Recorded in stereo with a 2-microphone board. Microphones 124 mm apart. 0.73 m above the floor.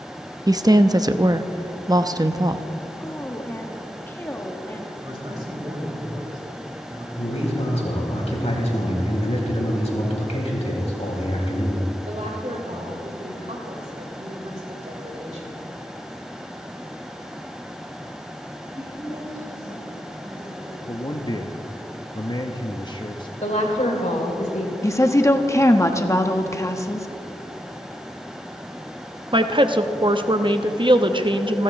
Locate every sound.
0.5 s a woman speaking: 30° right (ahead or behind), 0.6 m
3.0 s a woman speaking: 20° left (ahead or behind), 1.4 m
5.0 s a man speaking: 35° right (ahead or behind), 3.5 m
7.2 s a man speaking: 60° left (ahead or behind), 4 m
12.1 s a woman speaking: 70° right (ahead or behind), 3.5 m
18.8 s a woman speaking: 30° right (ahead or behind), 4.5 m
20.9 s a man speaking: 40° left (ahead or behind), 0.8 m
23.4 s a woman speaking: 75° left (ahead or behind), 2.5 m
24.8 s a woman speaking: 25° left (ahead or behind), 1.0 m
29.3 s a woman speaking: 40° right (ahead or behind), 0.8 m